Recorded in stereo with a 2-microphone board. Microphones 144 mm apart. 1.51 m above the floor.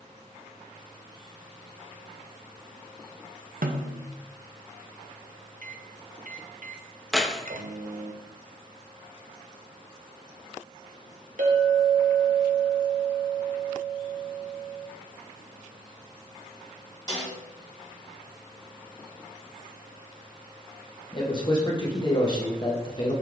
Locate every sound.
3.6 s a snare drum: 75° right (ahead or behind), 0.8 m
5.6 s a microwave: 70° right (ahead or behind), 0.8 m
7.1 s keys jangling: 5° left (ahead or behind), 0.8 m
11.4 s a clink: 75° right (ahead or behind), 1.7 m
17.1 s a snare drum: 25° left (ahead or behind), 4 m
21.1 s a man speaking: 35° left (ahead or behind), 1.5 m